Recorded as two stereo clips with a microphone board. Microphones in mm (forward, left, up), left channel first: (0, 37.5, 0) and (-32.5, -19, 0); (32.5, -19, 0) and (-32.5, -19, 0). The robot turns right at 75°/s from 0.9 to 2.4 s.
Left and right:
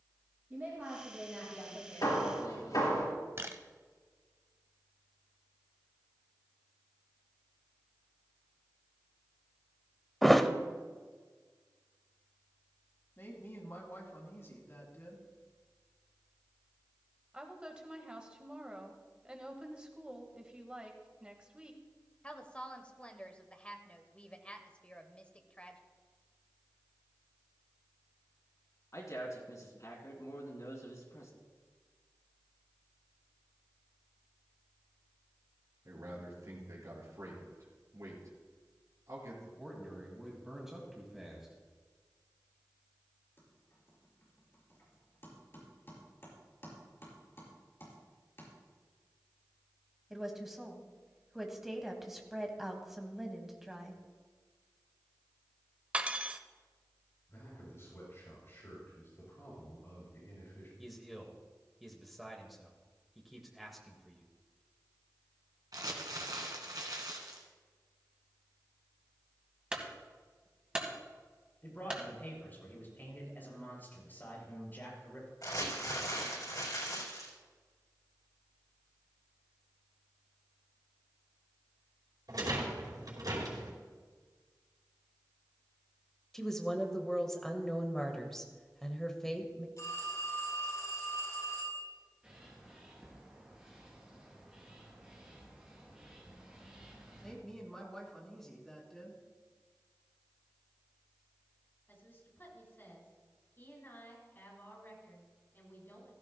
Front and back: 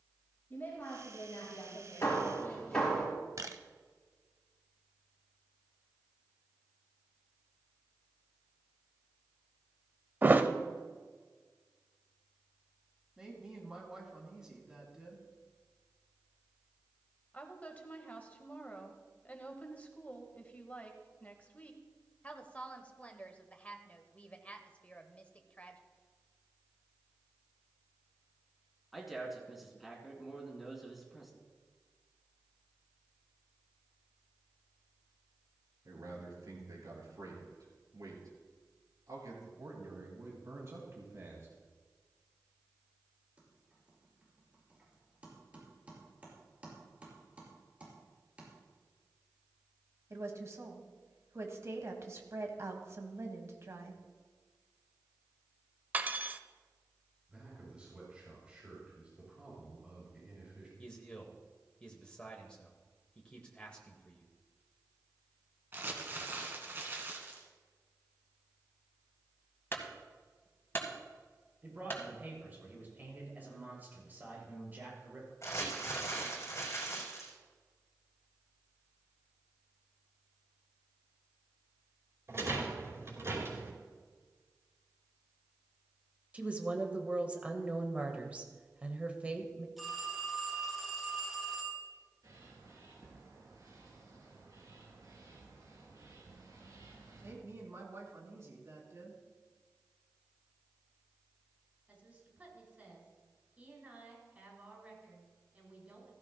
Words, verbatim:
你没花时间了了解别人的意图。Made me and my wife uneasy, that did. I will go to my house tomorrow and open the school, if you like, next week. How the solemn splendors of the half-note weave an atmosphere of mystic tragedy. I doubt if Missus Packard more than knows of his presence. I rather think they got afraid of it. Wait. I'll get the ordinary when it burns up too fast. It was Toussaint, who had stayed up to spread out some linen to dry. Back of the sweatshop shirt is the problem of the inefficient. He is ill. He is beside himself. He keeps asking for you. They brought me the papers where he was painted as a monster beside whom Jack the Ripper... She was one of the world's unknown martyrs, and her fate... Made me and my wife uneasy, that did. As Mister Putney said, he and I have our record, and we don't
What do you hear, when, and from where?
0.5 s a woman speaking: 60° right, 4 m; by 3.0 s 55° left, 4 m
2.0 s hammering: 50° left, 4.5 m; by 3.1 s 75° left, 4.5 m
3.4 s a camera shutter: 165° right, 0.7 m
10.2 s a thud: 145° left, 0.6 m
13.2 s a woman speaking: 105° left, 2.5 m
17.3 s a woman speaking: 55° right, 1.4 m
22.2 s a woman speaking: 25° left, 0.9 m
28.9 s a man speaking: 90° left, 3 m
35.9 s a man speaking: 155° right, 4.5 m
39.6 s a man speaking: 155° left, 1.9 m
43.4 s typing on a keyboard: 110° left, 5 m
50.1 s a woman speaking: 155° left, 1.8 m
55.9 s cutlery clinking: 170° right, 0.6 m
57.3 s a man speaking: 110° left, 5 m
60.8 s a man speaking: 30° right, 1.3 m
65.7 s crumpling: 125° right, 1.8 m
69.7 s a clunk: 45° right, 2 m
71.6 s a man speaking: 120° left, 5.5 m
75.4 s crumpling: 40° left, 4 m
82.3 s a rattle: 135° right, 5 m
86.3 s a woman speaking: 135° left, 1.2 m
89.8 s a phone ringing: 95° left, 5.5 m
92.2 s a bird: 160° left, 3.5 m
97.2 s a woman speaking: 145° left, 3 m
101.9 s a woman speaking: 115° left, 4.5 m